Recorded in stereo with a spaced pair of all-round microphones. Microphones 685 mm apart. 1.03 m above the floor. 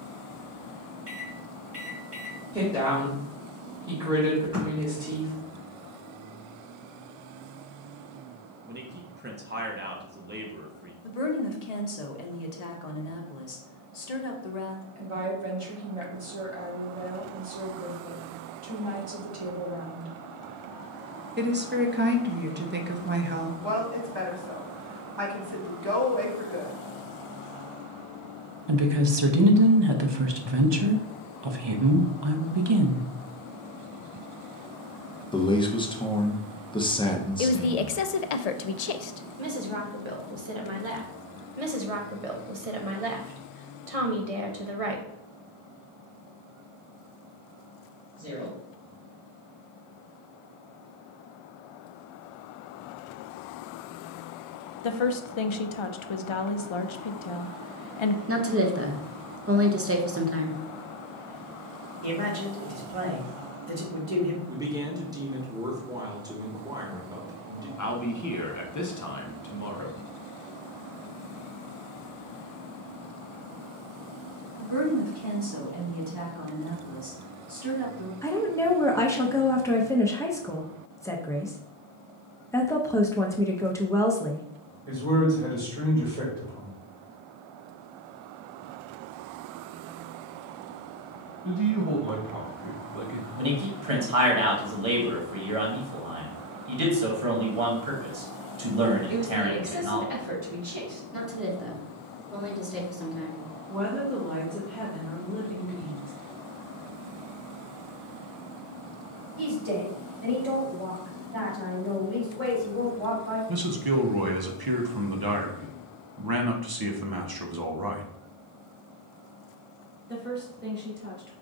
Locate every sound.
1.1 s a microwave: 40° right (ahead or behind), 1.4 m
2.5 s a woman speaking: 5° right (ahead or behind), 1.6 m
4.5 s a thud: 50° right (ahead or behind), 1.3 m
8.7 s a man speaking: 15° right (ahead or behind), 0.9 m
11.0 s a woman speaking: 75° left (ahead or behind), 0.9 m
14.9 s a woman speaking: 50° right (ahead or behind), 1.3 m
21.4 s a woman speaking: 20° right (ahead or behind), 0.6 m
23.6 s a woman speaking: 40° right (ahead or behind), 1.3 m
28.7 s a woman speaking: 45° right (ahead or behind), 0.6 m
35.3 s a man speaking: 10° left (ahead or behind), 0.6 m
37.4 s a woman speaking: 75° left (ahead or behind), 0.6 m
39.4 s a woman speaking: 45° right (ahead or behind), 1.0 m
41.6 s a woman speaking: 60° right (ahead or behind), 1.0 m
48.2 s a man speaking: 10° right (ahead or behind), 2.0 m
54.8 s a woman speaking: 50° left (ahead or behind), 0.5 m
58.3 s a woman speaking: 25° right (ahead or behind), 0.7 m
62.0 s a man speaking: 55° right (ahead or behind), 1.3 m
64.5 s a man speaking: 5° right (ahead or behind), 1.1 m
67.8 s a man speaking: 30° left (ahead or behind), 0.8 m
74.6 s a woman speaking: 35° right (ahead or behind), 1.9 m
78.2 s a woman speaking: 5° left (ahead or behind), 0.5 m
84.9 s a man speaking: 55° right (ahead or behind), 1.6 m
91.4 s a man speaking: 40° right (ahead or behind), 2 m
93.3 s a man speaking: 60° right (ahead or behind), 1.0 m
99.1 s a woman speaking: 50° right (ahead or behind), 2.5 m
101.1 s a woman speaking: centre (ahead or behind), 2.0 m
103.7 s a woman speaking: centre (ahead or behind), 1.2 m
109.4 s a woman speaking: 45° right (ahead or behind), 2.5 m
113.5 s a man speaking: 35° right (ahead or behind), 0.7 m
120.1 s a woman speaking: 15° right (ahead or behind), 1.5 m